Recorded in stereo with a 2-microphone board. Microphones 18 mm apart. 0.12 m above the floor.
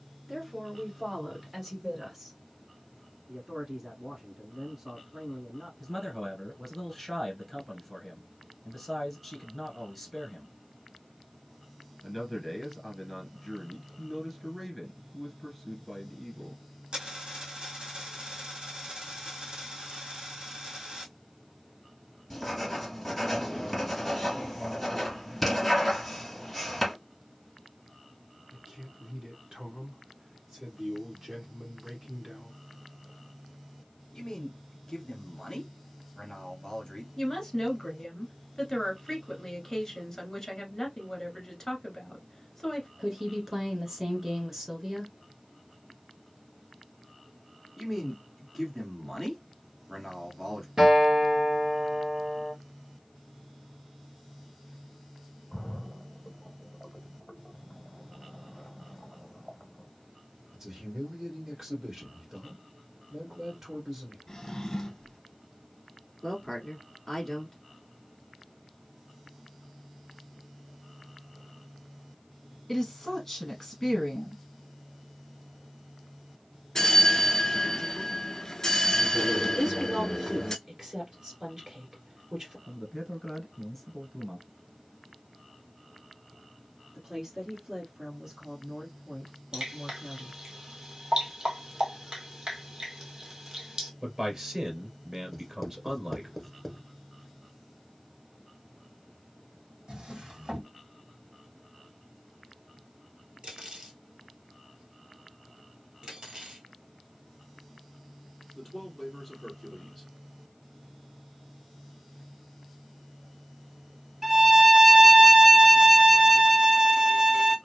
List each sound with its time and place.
0.3 s a woman speaking: 10° right (ahead or behind), 1.8 m; by 2.4 s 15° right (ahead or behind), 1.7 m
3.3 s a man speaking: 20° right (ahead or behind), 1.2 m
5.8 s a man speaking: 5° right (ahead or behind), 1.2 m
12.0 s a man speaking: centre (ahead or behind), 1.2 m
16.9 s a dropped coin: 80° right, 1.5 m
22.3 s writing: 5° left (ahead or behind), 1.9 m
28.5 s a man speaking: 35° right (ahead or behind), 1.4 m
34.1 s a man speaking: 30° left (ahead or behind), 1.4 m
37.2 s a woman speaking: 30° left (ahead or behind), 1.3 m
43.0 s a woman speaking: 20° right (ahead or behind), 1.3 m
47.8 s a man speaking: 5° right (ahead or behind), 1.2 m
50.8 s a guitar: 45° right (ahead or behind), 2 m
55.5 s a splash: 10° left (ahead or behind), 1.4 m
60.5 s a man speaking: 35° right (ahead or behind), 2 m
64.3 s a drawer: 35° left (ahead or behind), 0.8 m
66.2 s a woman speaking: 10° left (ahead or behind), 1.4 m
72.7 s a woman speaking: 15° left (ahead or behind), 1.4 m
76.8 s a bell: 35° left (ahead or behind), 0.6 m
79.5 s a woman speaking: 40° right (ahead or behind), 2.0 m
82.7 s a man speaking: 10° left (ahead or behind), 1.2 m
87.0 s a woman speaking: 20° right (ahead or behind), 1.1 m
89.5 s dripping: 50° right (ahead or behind), 1.2 m
94.0 s a man speaking: 40° right (ahead or behind), 1.6 m
95.3 s writing: 5° left (ahead or behind), 0.7 m
99.9 s a drawer: 75° right (ahead or behind), 1.7 m
103.4 s cutlery clinking: 50° right (ahead or behind), 1.2 m
108.5 s a man speaking: 5° left (ahead or behind), 1.6 m
114.2 s a violin: 10° right (ahead or behind), 0.5 m